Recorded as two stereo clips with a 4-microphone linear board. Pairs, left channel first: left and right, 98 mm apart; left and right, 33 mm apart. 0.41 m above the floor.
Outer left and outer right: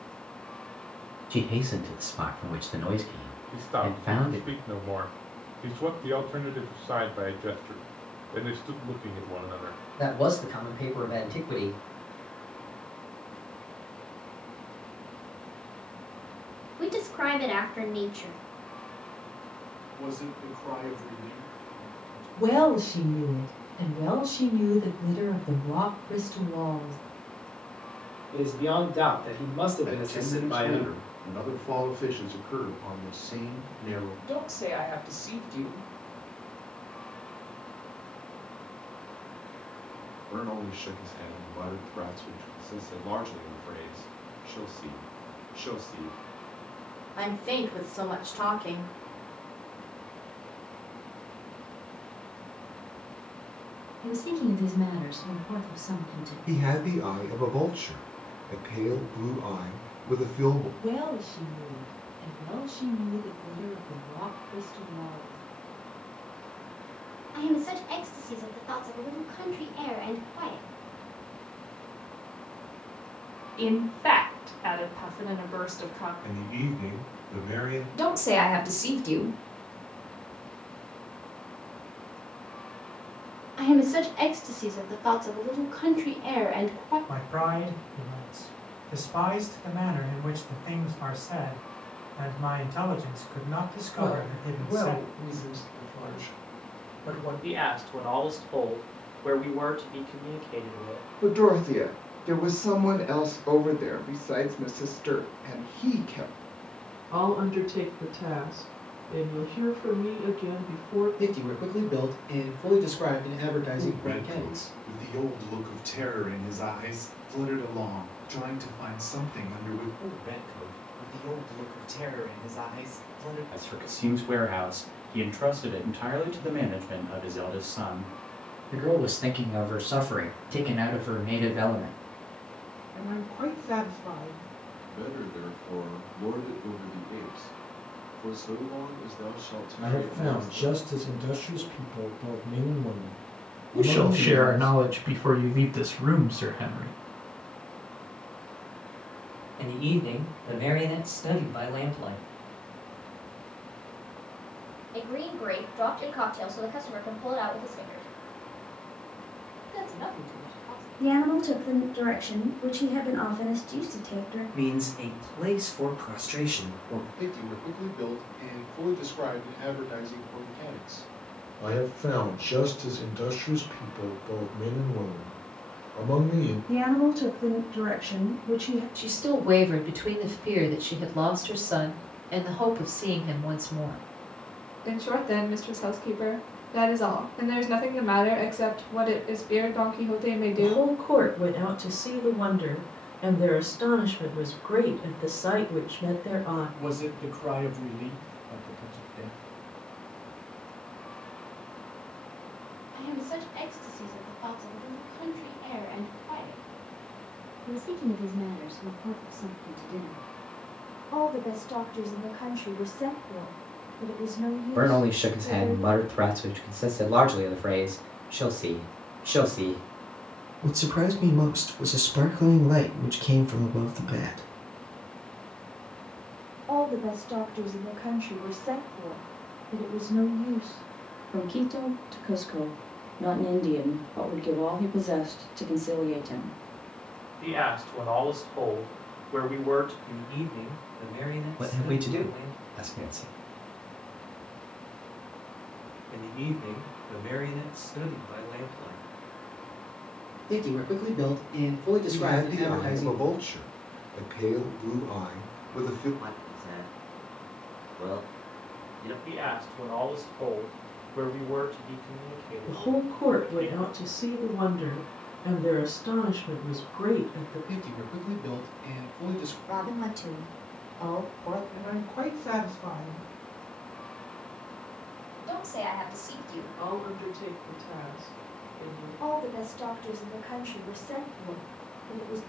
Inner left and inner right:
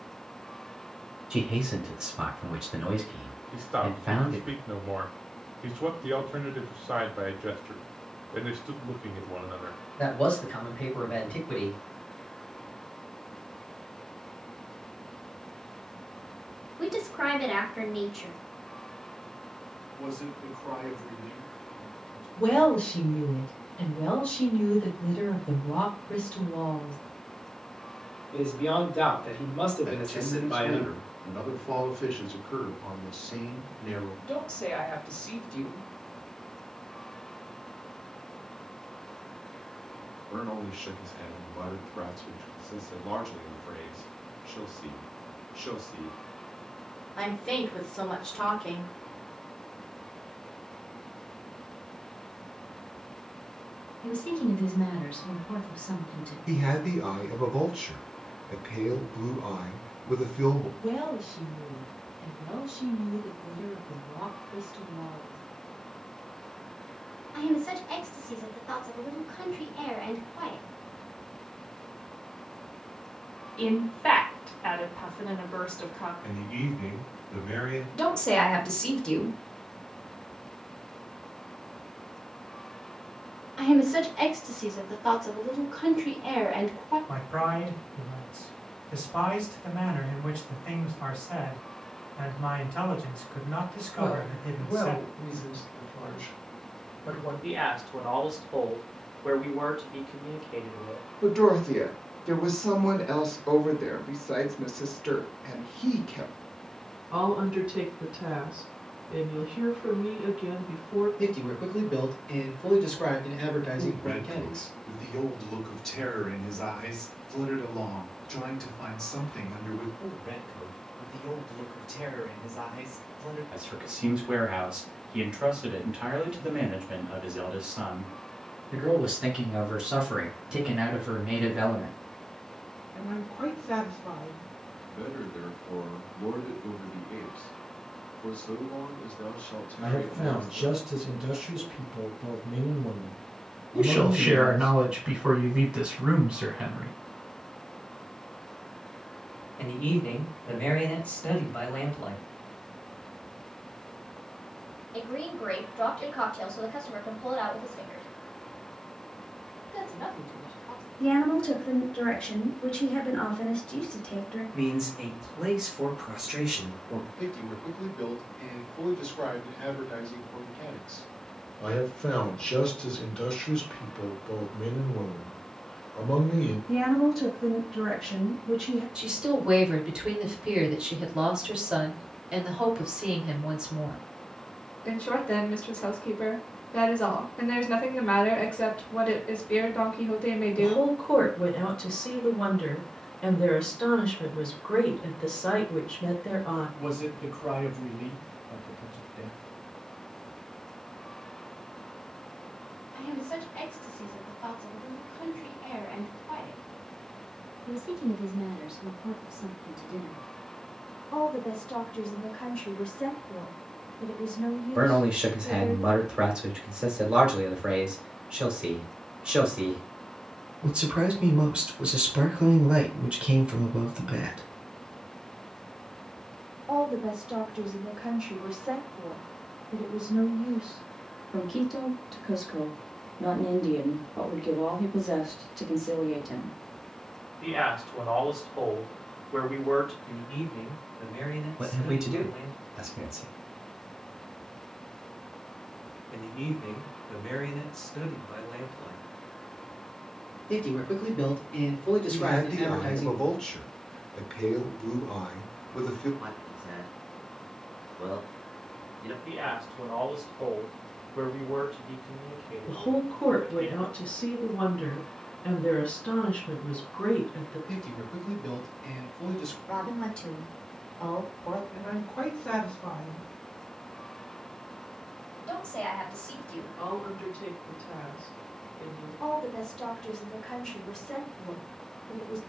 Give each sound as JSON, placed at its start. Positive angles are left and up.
{"t": 1.3, "sound": "a man speaking", "side_deg": -20, "distance_m": 1.1}
{"t": 3.5, "sound": "a man speaking", "side_deg": -15, "distance_m": 0.8}
{"t": 10.0, "sound": "a man speaking", "side_deg": 45, "distance_m": 2.0}
{"t": 16.8, "sound": "a woman speaking", "side_deg": 5, "distance_m": 0.8}
{"t": 20.0, "sound": "a man speaking", "side_deg": 10, "distance_m": 1.7}
{"t": 22.4, "sound": "a woman speaking", "side_deg": 40, "distance_m": 1.8}
{"t": 28.3, "sound": "a man speaking", "side_deg": 20, "distance_m": 1.5}
{"t": 29.9, "sound": "a man speaking", "side_deg": 20, "distance_m": 1.2}
{"t": 34.2, "sound": "a woman speaking", "side_deg": 30, "distance_m": 1.7}
{"t": 40.3, "sound": "a man speaking", "side_deg": 10, "distance_m": 0.8}
{"t": 47.2, "sound": "a woman speaking", "side_deg": 20, "distance_m": 1.3}
{"t": 54.0, "sound": "a woman speaking", "side_deg": 45, "distance_m": 1.9}
{"t": 56.5, "sound": "a man speaking", "side_deg": -15, "distance_m": 1.5}
{"t": 60.8, "sound": "a woman speaking", "side_deg": -5, "distance_m": 1.3}
{"t": 67.3, "sound": "a woman speaking", "side_deg": 20, "distance_m": 1.3}
{"t": 73.6, "sound": "a woman speaking", "side_deg": 30, "distance_m": 1.6}
{"t": 76.2, "sound": "a man speaking", "side_deg": 45, "distance_m": 1.9}
{"t": 77.9, "sound": "a woman speaking", "side_deg": 25, "distance_m": 0.9}
{"t": 83.6, "sound": "a woman speaking", "side_deg": 5, "distance_m": 1.4}
{"t": 87.1, "sound": "a man speaking", "side_deg": 40, "distance_m": 2.0}
{"t": 94.0, "sound": "a woman speaking", "side_deg": 45, "distance_m": 1.8}
{"t": 97.4, "sound": "a man speaking", "side_deg": 0, "distance_m": 0.8}
{"t": 101.2, "sound": "a woman speaking", "side_deg": 15, "distance_m": 0.8}
{"t": 107.1, "sound": "a woman speaking", "side_deg": -25, "distance_m": 1.2}
{"t": 111.2, "sound": "a man speaking", "side_deg": 30, "distance_m": 1.4}
{"t": 113.8, "sound": "a man speaking", "side_deg": 20, "distance_m": 1.3}
{"t": 120.0, "sound": "a man speaking", "side_deg": 5, "distance_m": 1.8}
{"t": 123.5, "sound": "a man speaking", "side_deg": -25, "distance_m": 1.0}
{"t": 128.7, "sound": "a man speaking", "side_deg": -20, "distance_m": 1.3}
{"t": 132.9, "sound": "a woman speaking", "side_deg": 35, "distance_m": 1.6}
{"t": 134.9, "sound": "a man speaking", "side_deg": 50, "distance_m": 1.3}
{"t": 139.8, "sound": "a man speaking", "side_deg": -10, "distance_m": 1.8}
{"t": 143.7, "sound": "a man speaking", "side_deg": -30, "distance_m": 1.2}
{"t": 149.6, "sound": "a man speaking", "side_deg": 60, "distance_m": 1.5}
{"t": 154.9, "sound": "a woman speaking", "side_deg": 30, "distance_m": 1.9}
{"t": 159.7, "sound": "a woman speaking", "side_deg": 25, "distance_m": 1.8}
{"t": 161.0, "sound": "a woman speaking", "side_deg": 30, "distance_m": 0.9}
{"t": 164.5, "sound": "a man speaking", "side_deg": -15, "distance_m": 0.9}
{"t": 167.2, "sound": "a man speaking", "side_deg": 40, "distance_m": 1.9}
{"t": 171.6, "sound": "a man speaking", "side_deg": 25, "distance_m": 1.0}
{"t": 176.7, "sound": "a woman speaking", "side_deg": 10, "distance_m": 2.0}
{"t": 178.9, "sound": "a woman speaking", "side_deg": -25, "distance_m": 1.0}
{"t": 184.8, "sound": "a woman speaking", "side_deg": 45, "distance_m": 1.0}
{"t": 190.6, "sound": "a woman speaking", "side_deg": 25, "distance_m": 1.0}
{"t": 196.8, "sound": "a man speaking", "side_deg": 0, "distance_m": 1.6}
{"t": 202.9, "sound": "a woman speaking", "side_deg": 35, "distance_m": 1.9}
{"t": 207.7, "sound": "a woman speaking", "side_deg": -20, "distance_m": 0.8}
{"t": 211.1, "sound": "a woman speaking", "side_deg": 35, "distance_m": 1.4}
{"t": 214.8, "sound": "a man speaking", "side_deg": -25, "distance_m": 1.0}
{"t": 220.6, "sound": "a man speaking", "side_deg": -35, "distance_m": 1.0}
{"t": 226.7, "sound": "a woman speaking", "side_deg": -20, "distance_m": 0.8}
{"t": 231.3, "sound": "a woman speaking", "side_deg": 0, "distance_m": 0.7}
{"t": 237.4, "sound": "a man speaking", "side_deg": 5, "distance_m": 1.3}
{"t": 240.1, "sound": "a man speaking", "side_deg": 50, "distance_m": 1.7}
{"t": 241.6, "sound": "a man speaking", "side_deg": -15, "distance_m": 1.0}
{"t": 246.1, "sound": "a man speaking", "side_deg": 15, "distance_m": 0.9}
{"t": 250.5, "sound": "a man speaking", "side_deg": 50, "distance_m": 2.0}
{"t": 252.1, "sound": "a man speaking", "side_deg": 20, "distance_m": 0.9}
{"t": 256.2, "sound": "a man speaking", "side_deg": -25, "distance_m": 1.1}
{"t": 259.2, "sound": "a man speaking", "side_deg": 0, "distance_m": 1.6}
{"t": 262.7, "sound": "a woman speaking", "side_deg": 40, "distance_m": 1.9}
{"t": 267.7, "sound": "a man speaking", "side_deg": 15, "distance_m": 1.0}
{"t": 269.7, "sound": "a woman speaking", "side_deg": 30, "distance_m": 0.9}
{"t": 271.7, "sound": "a woman speaking", "side_deg": 35, "distance_m": 1.3}
{"t": 275.4, "sound": "a woman speaking", "side_deg": 45, "distance_m": 2.0}
{"t": 276.8, "sound": "a woman speaking", "side_deg": 40, "distance_m": 1.9}
{"t": 279.2, "sound": "a woman speaking", "side_deg": 20, "distance_m": 1.3}